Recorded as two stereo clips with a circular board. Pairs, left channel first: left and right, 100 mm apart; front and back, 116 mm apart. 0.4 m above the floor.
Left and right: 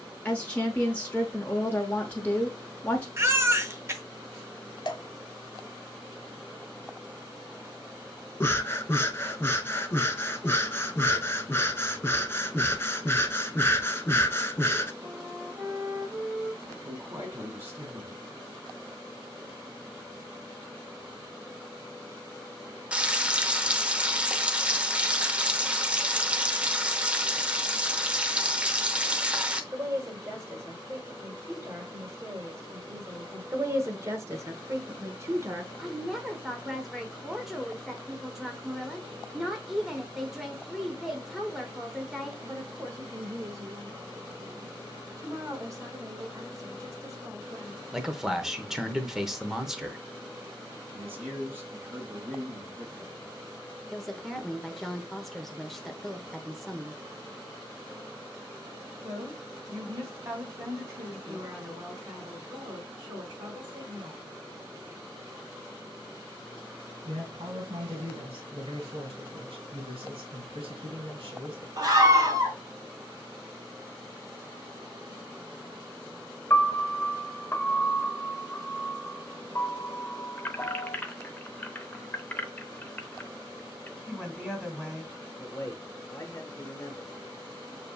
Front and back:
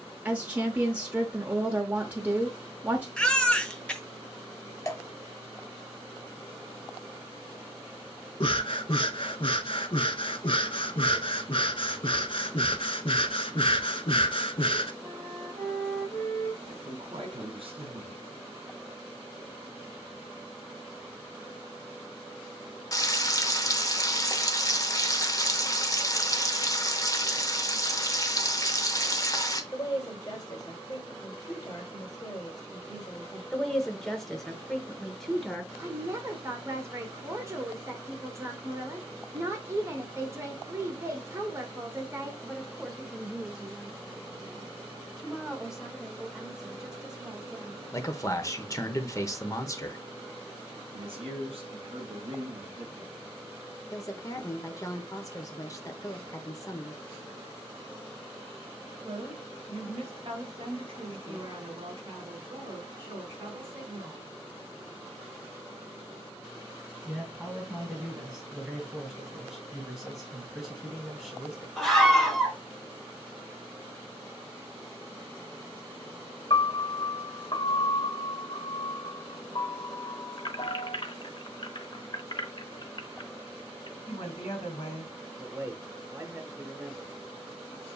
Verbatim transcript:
as champions stripped and oiled are wont to do. Watch The ways of justice are frequently too dark. I never thought raspberry cordial would set people drunk, Marilla. Not even if they drank three big tumblerfuls a day, but of course it can be tomorrow or Saturday go answer justice falls down. Like a flash, she turned and faced the monster. In his ears, he heard the ring of the book. It was apparently by John Foster's wish that Philip had been summoned. Well, you missed Alexander Tuesday around the well-traveled road. Sure, trouble sitting up. Yet all of Margaritas, the very force with which Ulysses had persecuted their shows dead. He went the other way. But wait, why hadn't he remembered?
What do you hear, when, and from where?
0.2 s a woman speaking: 130° left, 0.8 m
3.2 s a baby crying: 70° right, 0.8 m
4.8 s dripping: 60° left, 0.7 m
8.4 s breathing: 25° left, 0.7 m
15.0 s a flute: 155° right, 2.5 m
16.6 s a man speaking: 145° right, 4.5 m
22.9 s frying: 25° right, 0.8 m
29.7 s a woman speaking: 35° right, 1.7 m
33.5 s a woman speaking: 85° right, 1.0 m
35.8 s a woman speaking: 175° right, 1.3 m
42.4 s a woman speaking: 100° right, 1.4 m
47.9 s a man speaking: 10° right, 0.8 m
50.9 s a man speaking: 150° right, 4 m
53.9 s a woman speaking: 5° left, 0.9 m
59.0 s a woman speaking: 145° right, 3 m
61.1 s a woman speaking: 130° right, 4.5 m
67.0 s a man speaking: 100° right, 2 m
71.8 s a scream: 85° right, 1.8 m
76.5 s a piano: 30° left, 0.6 m
80.4 s keys jangling: 25° left, 0.6 m
84.1 s a woman speaking: straight ahead, 2.5 m
85.4 s a man speaking: 130° left, 1.1 m